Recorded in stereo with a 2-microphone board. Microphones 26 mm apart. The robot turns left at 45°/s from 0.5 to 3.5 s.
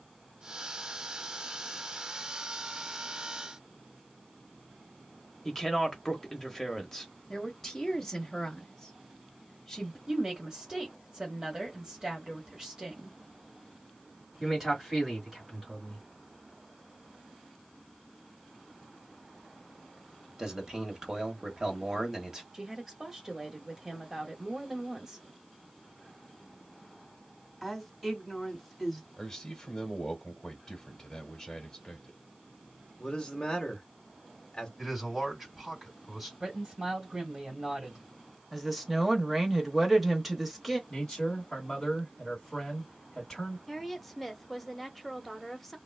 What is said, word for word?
He cannot brook interference. There were tears in her eyes. She, you make a mistake, said another, and stabbed her with her sting. You may talk freely, the captain told me. Does the pain of toil repel more than its... She had expostulated with him about it more than once. As ignorance is... I received from them a welcome quite different to that which I had expected. What is the matter? As it is a large pocket of a... Breton smiled grimly and nodded. As the snow and rain had wetted him to the skin. Nature, our mother, and our friend had turned... Harriet Smith was the natural daughter of some...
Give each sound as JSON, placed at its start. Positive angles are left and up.
{"t": 5.5, "sound": "a woman speaking", "side_deg": 15, "distance_m": 1.0}
{"t": 7.3, "sound": "a woman speaking", "side_deg": 15, "distance_m": 0.9}
{"t": 10.1, "sound": "a woman speaking", "side_deg": -25, "distance_m": 1.2}
{"t": 14.4, "sound": "a man speaking", "side_deg": -15, "distance_m": 1.9}
{"t": 20.4, "sound": "a man speaking", "side_deg": -20, "distance_m": 1.1}
{"t": 22.5, "sound": "a woman speaking", "side_deg": -20, "distance_m": 0.9}
{"t": 27.6, "sound": "a woman speaking", "side_deg": 0, "distance_m": 2.0}
{"t": 29.2, "sound": "a man speaking", "side_deg": 20, "distance_m": 1.1}
{"t": 33.0, "sound": "a man speaking", "side_deg": 20, "distance_m": 1.1}
{"t": 34.8, "sound": "a man speaking", "side_deg": -5, "distance_m": 2.0}
{"t": 36.4, "sound": "a man speaking", "side_deg": -30, "distance_m": 1.7}
{"t": 38.5, "sound": "a woman speaking", "side_deg": 0, "distance_m": 0.9}
{"t": 40.9, "sound": "a man speaking", "side_deg": 10, "distance_m": 1.6}
{"t": 43.7, "sound": "a woman speaking", "side_deg": 10, "distance_m": 0.9}